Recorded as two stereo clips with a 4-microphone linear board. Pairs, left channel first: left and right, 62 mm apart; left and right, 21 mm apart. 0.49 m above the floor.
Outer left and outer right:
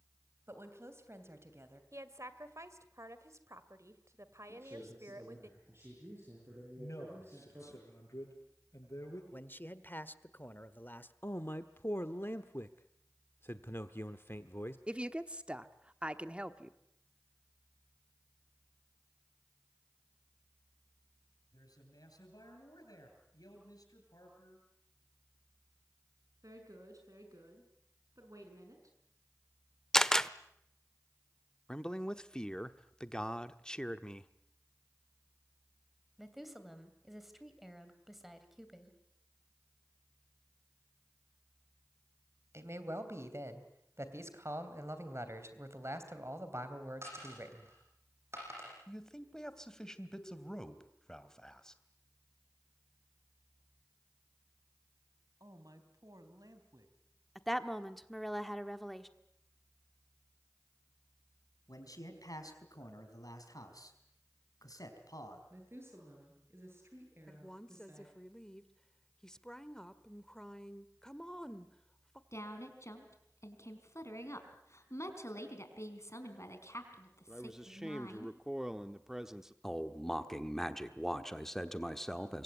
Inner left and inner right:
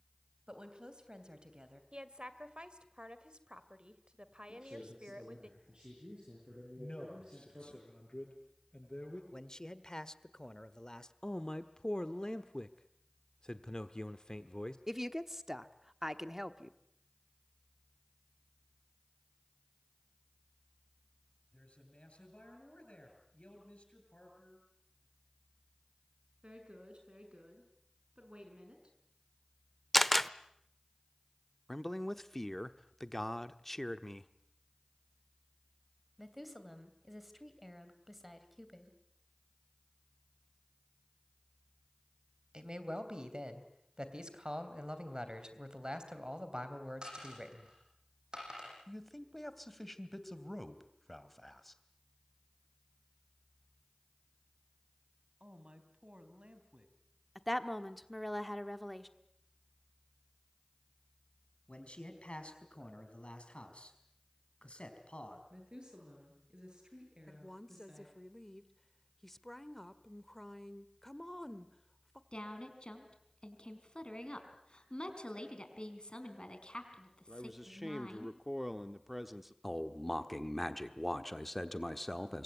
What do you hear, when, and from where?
0.5 s a woman speaking: 45° right (ahead or behind), 3 m
1.9 s a woman speaking: 55° right (ahead or behind), 2.0 m
4.5 s a man speaking: 45° right (ahead or behind), 9 m
6.8 s a man speaking: 55° left (ahead or behind), 9.5 m
9.3 s a man speaking: 35° left (ahead or behind), 1.3 m
11.2 s a man speaking: 40° left (ahead or behind), 1.0 m
14.9 s a woman speaking: 20° right (ahead or behind), 1.0 m
21.5 s a man speaking: 85° left, 7.5 m
26.4 s a woman speaking: 65° right (ahead or behind), 6 m
29.9 s a camera shutter: 5° left (ahead or behind), 0.8 m
31.7 s a man speaking: 10° left (ahead or behind), 1.0 m
36.2 s a woman speaking: 5° right (ahead or behind), 3 m
42.5 s a man speaking: 45° right (ahead or behind), 3.5 m
47.0 s a dropped coin: 45° right (ahead or behind), 9.5 m
48.9 s a man speaking: 5° left (ahead or behind), 2 m
55.4 s a man speaking: 75° right (ahead or behind), 3.5 m
57.4 s a woman speaking: centre (ahead or behind), 1.3 m
61.7 s a man speaking: 75° left (ahead or behind), 4.5 m
65.5 s a woman speaking: 45° right (ahead or behind), 9 m
67.3 s a woman speaking: 10° left (ahead or behind), 1.2 m
72.3 s a woman speaking: 50° left (ahead or behind), 4 m
77.3 s a man speaking: 10° right (ahead or behind), 0.9 m
79.6 s a man speaking: 5° left (ahead or behind), 1.2 m